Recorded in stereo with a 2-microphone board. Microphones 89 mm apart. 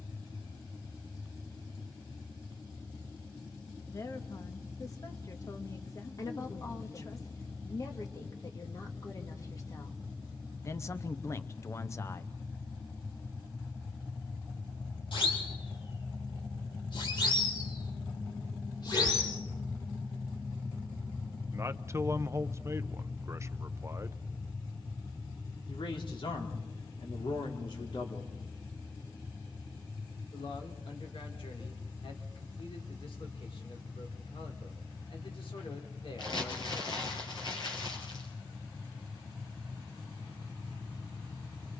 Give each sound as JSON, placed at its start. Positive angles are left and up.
{"t": 3.9, "sound": "a woman speaking", "side_deg": 35, "distance_m": 1.8}
{"t": 6.2, "sound": "a woman speaking", "side_deg": 35, "distance_m": 1.9}
{"t": 10.6, "sound": "a man speaking", "side_deg": 30, "distance_m": 0.7}
{"t": 15.1, "sound": "a siren", "side_deg": 70, "distance_m": 4.0}
{"t": 21.5, "sound": "a man speaking", "side_deg": -30, "distance_m": 0.8}
{"t": 25.7, "sound": "a man speaking", "side_deg": 65, "distance_m": 3.0}
{"t": 30.3, "sound": "a man speaking", "side_deg": 75, "distance_m": 3.0}
{"t": 36.2, "sound": "crumpling", "side_deg": 55, "distance_m": 5.0}